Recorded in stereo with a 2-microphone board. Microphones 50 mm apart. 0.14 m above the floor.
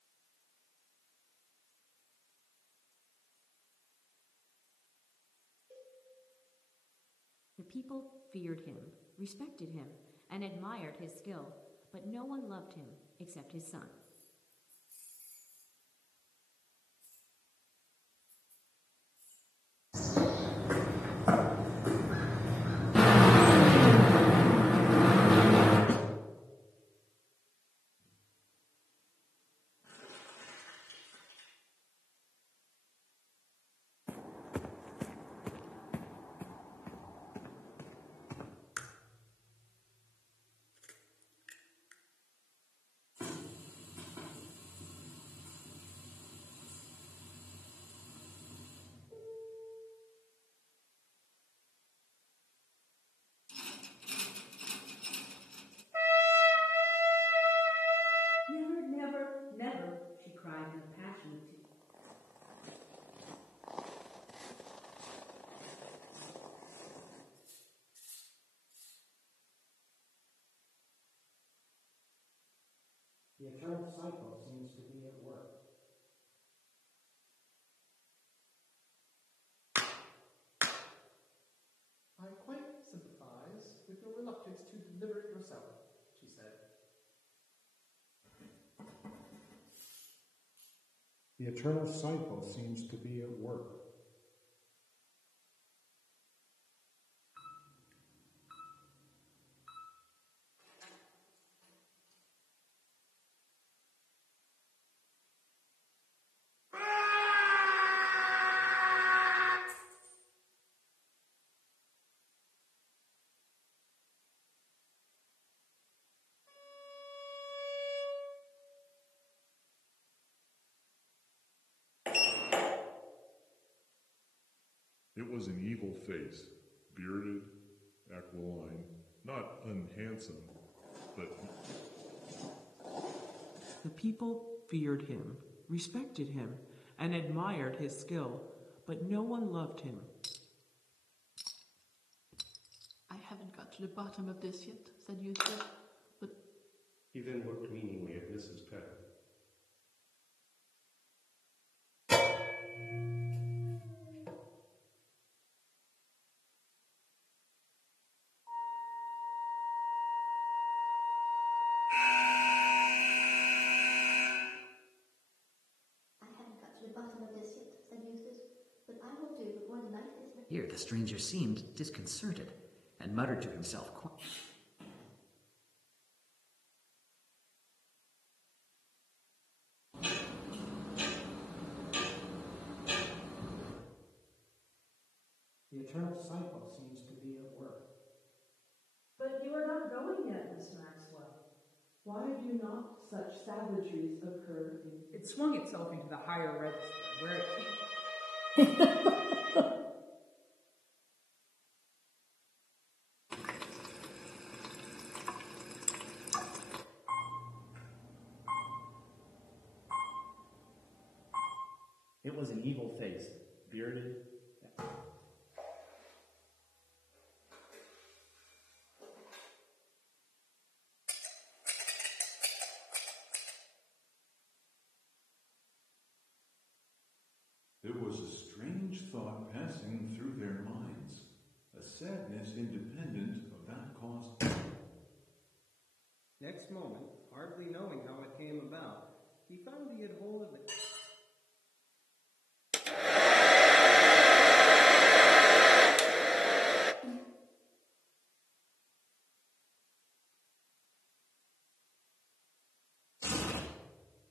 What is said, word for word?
The people feared him, respected him, and admired his skill, but no one loved him except his son. Never, she cried in a passionate tone. The eternal cycle seems to be at work. I quite sympathize with your reluctance to deliver it yourself, she said. The eternal cycle seems to be at work. It was an evil face, bearded, aquiline, not unhandsome, but... The people feared him, respected him, and admired his skill, but no one loved him. I haven't got to the bottom of this yet, said Eustace, but... He then looked meaningly at Missus Peck. Here the stranger seemed disconcerted, and muttered to himself quietly. The eternal cycle seems to be at work. But you are not going yet, Miss Maxwell. Why do not such savageries occur in... It swung itself into the higher register, where it came... It was an evil face, bearded. There was a strange thought passing through their minds, a sadness independent of that cause. Next moment, hardly knowing how it came about, he found he had hold of it.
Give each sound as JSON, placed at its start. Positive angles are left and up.
{"t": 5.7, "sound": "a cowbell", "side_deg": -55, "distance_m": 5.5}
{"t": 7.6, "sound": "a woman speaking", "side_deg": 10, "distance_m": 1.1}
{"t": 14.0, "sound": "keys jangling", "side_deg": 40, "distance_m": 3.0}
{"t": 19.9, "sound": "a bird", "side_deg": -60, "distance_m": 5.0}
{"t": 22.9, "sound": "a drill", "side_deg": 0, "distance_m": 4.5}
{"t": 25.9, "sound": "a snare drum", "side_deg": 30, "distance_m": 1.4}
{"t": 28.0, "sound": "crumpling", "side_deg": 60, "distance_m": 5.5}
{"t": 34.1, "sound": "footsteps", "side_deg": -40, "distance_m": 0.8}
{"t": 38.8, "sound": "a crack", "side_deg": 15, "distance_m": 1.3}
{"t": 43.2, "sound": "a running tap", "side_deg": -55, "distance_m": 8.0}
{"t": 49.1, "sound": "a piano", "side_deg": -15, "distance_m": 5.0}
{"t": 53.5, "sound": "a rattle", "side_deg": 20, "distance_m": 1.0}
{"t": 55.9, "sound": "a trumpet", "side_deg": -60, "distance_m": 1.3}
{"t": 58.5, "sound": "a woman speaking", "side_deg": 60, "distance_m": 3.0}
{"t": 61.6, "sound": "footsteps", "side_deg": -60, "distance_m": 2.5}
{"t": 67.4, "sound": "cutlery clinking", "side_deg": -55, "distance_m": 4.5}
{"t": 73.4, "sound": "a man speaking", "side_deg": -70, "distance_m": 5.0}
{"t": 79.8, "sound": "a clap", "side_deg": -50, "distance_m": 1.5}
{"t": 82.2, "sound": "a man speaking", "side_deg": 30, "distance_m": 5.5}
{"t": 88.2, "sound": "writing", "side_deg": 45, "distance_m": 7.5}
{"t": 89.7, "sound": "a dropped coin", "side_deg": -55, "distance_m": 6.0}
{"t": 91.4, "sound": "a man speaking", "side_deg": 60, "distance_m": 2.5}
{"t": 97.4, "sound": "a camera shutter", "side_deg": -5, "distance_m": 2.5}
{"t": 100.6, "sound": "keys jangling", "side_deg": -70, "distance_m": 5.0}
{"t": 106.7, "sound": "a scream", "side_deg": -40, "distance_m": 1.8}
{"t": 109.7, "sound": "a dropped coin", "side_deg": 55, "distance_m": 6.0}
{"t": 116.5, "sound": "a violin", "side_deg": 70, "distance_m": 7.0}
{"t": 122.1, "sound": "a sliding door", "side_deg": -20, "distance_m": 3.5}
{"t": 125.2, "sound": "a man speaking", "side_deg": 0, "distance_m": 1.7}
{"t": 130.5, "sound": "footsteps", "side_deg": 5, "distance_m": 9.0}
{"t": 133.8, "sound": "a woman speaking", "side_deg": 5, "distance_m": 1.0}
{"t": 140.2, "sound": "a clink", "side_deg": -5, "distance_m": 0.7}
{"t": 143.1, "sound": "a woman speaking", "side_deg": -10, "distance_m": 1.1}
{"t": 145.3, "sound": "crushing", "side_deg": 25, "distance_m": 1.0}
{"t": 147.1, "sound": "a man speaking", "side_deg": -15, "distance_m": 4.0}
{"t": 152.1, "sound": "a bell", "side_deg": 5, "distance_m": 1.6}
{"t": 158.5, "sound": "a flute", "side_deg": 30, "distance_m": 1.8}
{"t": 161.9, "sound": "an alarm", "side_deg": -60, "distance_m": 8.0}
{"t": 166.2, "sound": "a woman speaking", "side_deg": -75, "distance_m": 5.5}
{"t": 170.5, "sound": "a man speaking", "side_deg": 0, "distance_m": 1.2}
{"t": 174.2, "sound": "a squeak", "side_deg": -10, "distance_m": 6.0}
{"t": 179.9, "sound": "ticking", "side_deg": -30, "distance_m": 4.5}
{"t": 185.7, "sound": "a man speaking", "side_deg": 20, "distance_m": 9.0}
{"t": 189.2, "sound": "a woman speaking", "side_deg": 70, "distance_m": 6.0}
{"t": 192.1, "sound": "a woman speaking", "side_deg": -70, "distance_m": 6.5}
{"t": 195.1, "sound": "a woman speaking", "side_deg": 50, "distance_m": 2.5}
{"t": 196.7, "sound": "a violin", "side_deg": -20, "distance_m": 2.5}
{"t": 198.6, "sound": "a giggle", "side_deg": -60, "distance_m": 1.4}
{"t": 203.3, "sound": "a running tap", "side_deg": -10, "distance_m": 0.8}
{"t": 207.1, "sound": "a camera shutter", "side_deg": -65, "distance_m": 7.0}
{"t": 212.2, "sound": "a man speaking", "side_deg": -65, "distance_m": 2.5}
{"t": 214.8, "sound": "dishes clattering", "side_deg": -25, "distance_m": 4.5}
{"t": 221.1, "sound": "scissors", "side_deg": 50, "distance_m": 2.0}
{"t": 227.8, "sound": "a man speaking", "side_deg": -40, "distance_m": 4.0}
{"t": 234.4, "sound": "a door slam", "side_deg": 65, "distance_m": 1.9}
{"t": 236.4, "sound": "a man speaking", "side_deg": 50, "distance_m": 2.5}
{"t": 240.7, "sound": "dishes clattering", "side_deg": 40, "distance_m": 3.5}
{"t": 242.7, "sound": "a hair dryer", "side_deg": -10, "distance_m": 0.5}
{"t": 247.0, "sound": "a snare drum", "side_deg": 5, "distance_m": 5.0}
{"t": 253.2, "sound": "tearing paper", "side_deg": 60, "distance_m": 2.5}